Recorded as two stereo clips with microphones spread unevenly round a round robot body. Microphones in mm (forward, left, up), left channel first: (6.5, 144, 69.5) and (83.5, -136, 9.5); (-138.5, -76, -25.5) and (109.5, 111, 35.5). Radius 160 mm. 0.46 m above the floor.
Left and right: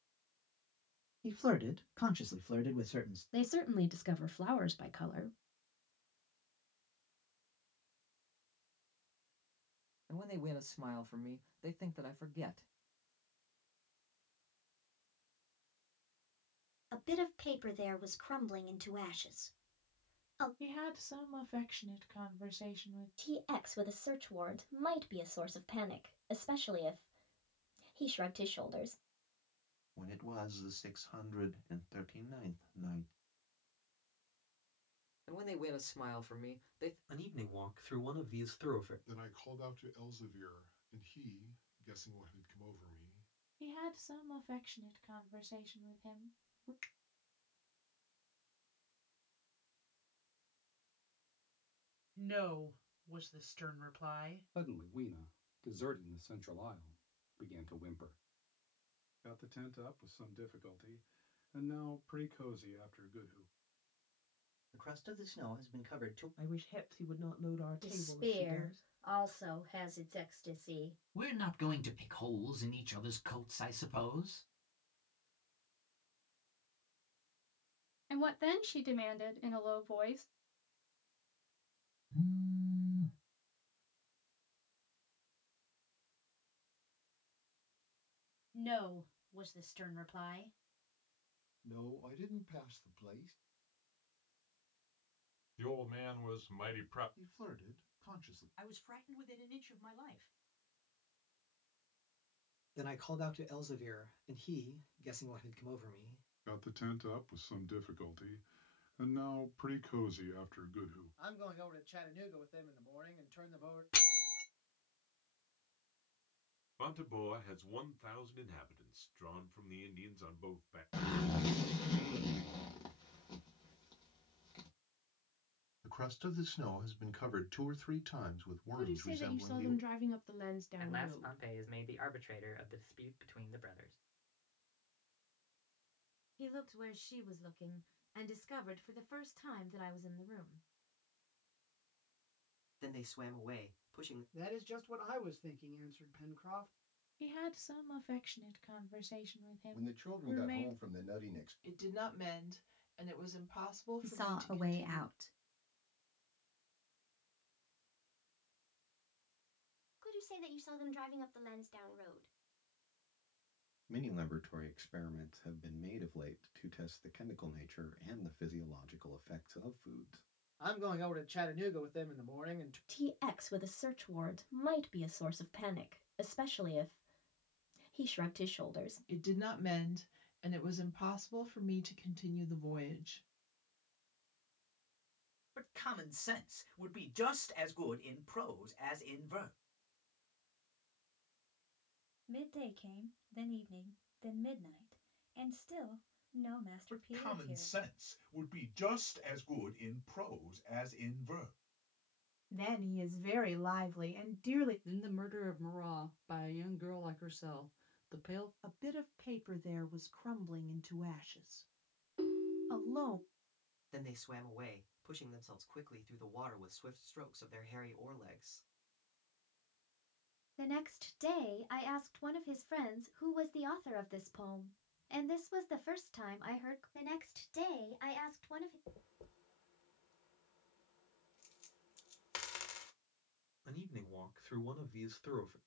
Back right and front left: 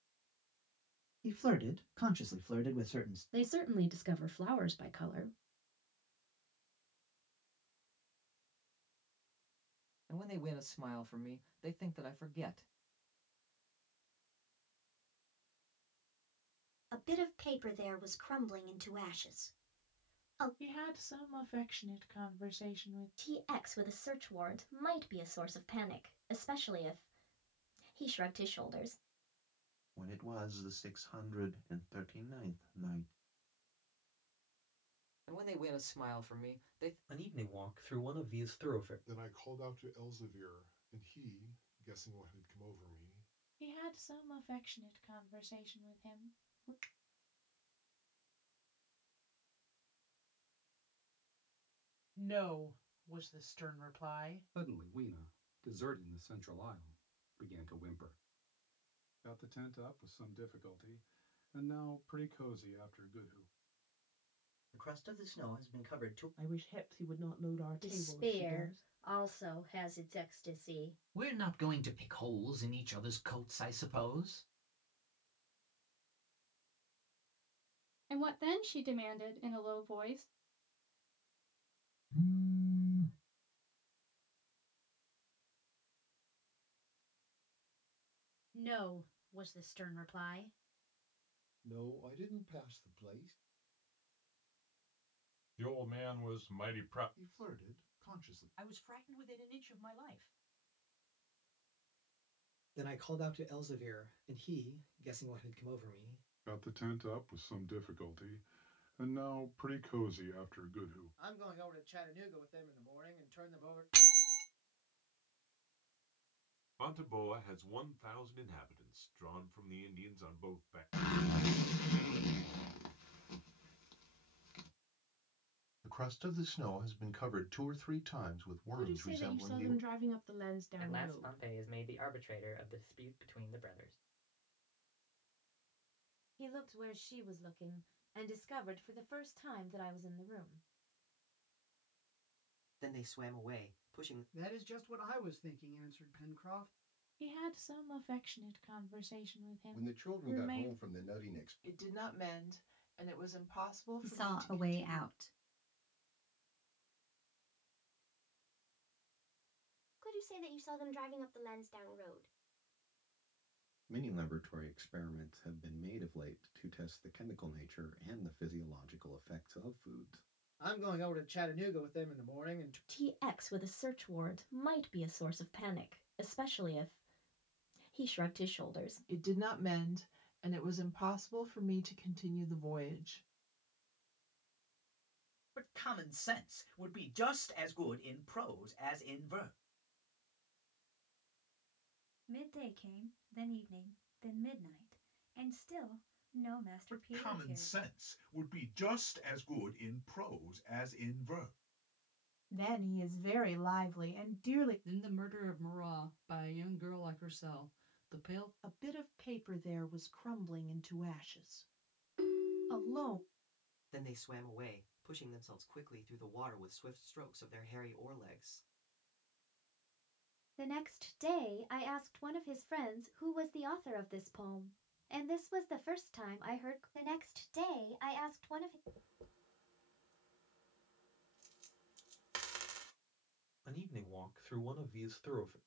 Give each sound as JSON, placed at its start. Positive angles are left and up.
{"t": 1.2, "sound": "a man speaking", "azimuth_deg": -30, "distance_m": 0.9}
{"t": 3.3, "sound": "a woman speaking", "azimuth_deg": 80, "distance_m": 0.8}
{"t": 10.1, "sound": "a man speaking", "azimuth_deg": -80, "distance_m": 0.7}
{"t": 16.9, "sound": "a woman speaking", "azimuth_deg": 65, "distance_m": 1.2}
{"t": 20.6, "sound": "a woman speaking", "azimuth_deg": -115, "distance_m": 1.3}
{"t": 23.2, "sound": "a woman speaking", "azimuth_deg": -20, "distance_m": 1.0}
{"t": 30.0, "sound": "a man speaking", "azimuth_deg": 135, "distance_m": 0.9}
{"t": 35.3, "sound": "a man speaking", "azimuth_deg": 55, "distance_m": 1.0}
{"t": 37.1, "sound": "a man speaking", "azimuth_deg": 135, "distance_m": 1.4}
{"t": 39.1, "sound": "a man speaking", "azimuth_deg": 125, "distance_m": 1.0}
{"t": 43.6, "sound": "a woman speaking", "azimuth_deg": -105, "distance_m": 1.4}
{"t": 46.8, "sound": "a finger snap", "azimuth_deg": 45, "distance_m": 0.7}
{"t": 52.2, "sound": "a woman speaking", "azimuth_deg": -50, "distance_m": 1.4}
{"t": 54.5, "sound": "a man speaking", "azimuth_deg": 25, "distance_m": 0.8}
{"t": 59.2, "sound": "a man speaking", "azimuth_deg": -155, "distance_m": 0.9}
{"t": 64.7, "sound": "a man speaking", "azimuth_deg": -125, "distance_m": 1.3}
{"t": 66.4, "sound": "a woman speaking", "azimuth_deg": 140, "distance_m": 0.7}
{"t": 67.8, "sound": "a woman speaking", "azimuth_deg": -105, "distance_m": 1.3}
{"t": 71.2, "sound": "a man speaking", "azimuth_deg": 40, "distance_m": 1.7}
{"t": 78.1, "sound": "a woman speaking", "azimuth_deg": 115, "distance_m": 0.8}
{"t": 82.1, "sound": "a phone buzzing", "azimuth_deg": -140, "distance_m": 1.6}
{"t": 88.5, "sound": "a woman speaking", "azimuth_deg": 175, "distance_m": 1.3}
{"t": 91.6, "sound": "a man speaking", "azimuth_deg": 115, "distance_m": 1.0}
{"t": 95.6, "sound": "a man speaking", "azimuth_deg": 130, "distance_m": 1.3}
{"t": 97.2, "sound": "a man speaking", "azimuth_deg": 25, "distance_m": 1.2}
{"t": 98.6, "sound": "a man speaking", "azimuth_deg": 135, "distance_m": 1.5}
{"t": 102.8, "sound": "a man speaking", "azimuth_deg": 70, "distance_m": 1.1}
{"t": 106.5, "sound": "a man speaking", "azimuth_deg": 135, "distance_m": 0.8}
{"t": 111.2, "sound": "a man speaking", "azimuth_deg": 80, "distance_m": 1.1}
{"t": 113.9, "sound": "a bell", "azimuth_deg": 40, "distance_m": 0.8}
{"t": 116.8, "sound": "a man speaking", "azimuth_deg": 55, "distance_m": 1.5}
{"t": 120.9, "sound": "a zipper", "azimuth_deg": -175, "distance_m": 0.7}
{"t": 125.8, "sound": "a man speaking", "azimuth_deg": 140, "distance_m": 1.6}
{"t": 128.7, "sound": "a woman speaking", "azimuth_deg": 60, "distance_m": 0.7}
{"t": 130.8, "sound": "a man speaking", "azimuth_deg": 155, "distance_m": 1.0}
{"t": 136.4, "sound": "a woman speaking", "azimuth_deg": 115, "distance_m": 1.0}
{"t": 142.8, "sound": "a man speaking", "azimuth_deg": 120, "distance_m": 1.5}
{"t": 144.3, "sound": "a man speaking", "azimuth_deg": -135, "distance_m": 1.7}
{"t": 147.2, "sound": "a woman speaking", "azimuth_deg": 110, "distance_m": 0.7}
{"t": 149.7, "sound": "a man speaking", "azimuth_deg": -100, "distance_m": 1.2}
{"t": 151.6, "sound": "a woman speaking", "azimuth_deg": 160, "distance_m": 1.5}
{"t": 154.0, "sound": "a woman speaking", "azimuth_deg": -100, "distance_m": 0.8}
{"t": 160.0, "sound": "a woman speaking", "azimuth_deg": 140, "distance_m": 1.1}
{"t": 163.9, "sound": "a man speaking", "azimuth_deg": 120, "distance_m": 0.7}
{"t": 170.6, "sound": "a man speaking", "azimuth_deg": -155, "distance_m": 1.1}
{"t": 172.9, "sound": "a woman speaking", "azimuth_deg": 175, "distance_m": 0.9}
{"t": 179.1, "sound": "a woman speaking", "azimuth_deg": 130, "distance_m": 1.1}
{"t": 185.6, "sound": "a man speaking", "azimuth_deg": 165, "distance_m": 1.4}
{"t": 192.3, "sound": "a woman speaking", "azimuth_deg": -25, "distance_m": 1.0}
{"t": 196.9, "sound": "a man speaking", "azimuth_deg": 175, "distance_m": 1.2}
{"t": 202.5, "sound": "a woman speaking", "azimuth_deg": -150, "distance_m": 0.8}
{"t": 204.8, "sound": "a woman speaking", "azimuth_deg": 10, "distance_m": 0.9}
{"t": 208.6, "sound": "a woman speaking", "azimuth_deg": -80, "distance_m": 0.7}
{"t": 212.2, "sound": "a ringtone", "azimuth_deg": -15, "distance_m": 0.8}
{"t": 213.9, "sound": "a man speaking", "azimuth_deg": -150, "distance_m": 1.5}
{"t": 220.6, "sound": "a woman speaking", "azimuth_deg": 140, "distance_m": 0.9}
{"t": 226.9, "sound": "a woman speaking", "azimuth_deg": 45, "distance_m": 1.3}
{"t": 228.9, "sound": "a dropped coin", "azimuth_deg": 85, "distance_m": 0.7}
{"t": 233.7, "sound": "a man speaking", "azimuth_deg": 145, "distance_m": 1.3}